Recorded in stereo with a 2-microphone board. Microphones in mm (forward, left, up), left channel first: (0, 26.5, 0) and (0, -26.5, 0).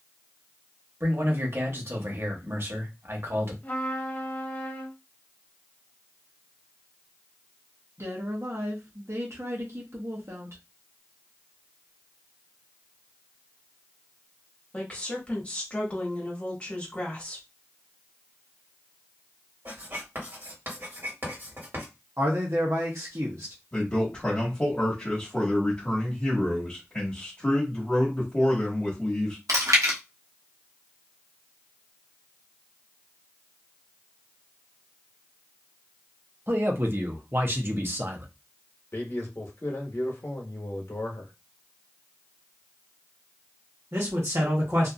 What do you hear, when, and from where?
1.0 s a man speaking: 50° right (ahead or behind), 1.1 m
3.6 s a trumpet: 35° left (ahead or behind), 0.7 m
8.0 s a woman speaking: 60° right (ahead or behind), 0.9 m
14.7 s a woman speaking: 20° left (ahead or behind), 1.4 m
19.6 s writing: 45° right (ahead or behind), 1.8 m
22.2 s a man speaking: 60° right (ahead or behind), 0.8 m
23.7 s a man speaking: 25° left (ahead or behind), 1.3 m
29.5 s chewing: 80° right, 0.8 m
36.5 s a man speaking: 45° right (ahead or behind), 0.7 m
38.9 s a man speaking: 55° left (ahead or behind), 0.9 m
43.9 s a man speaking: 60° right (ahead or behind), 1.3 m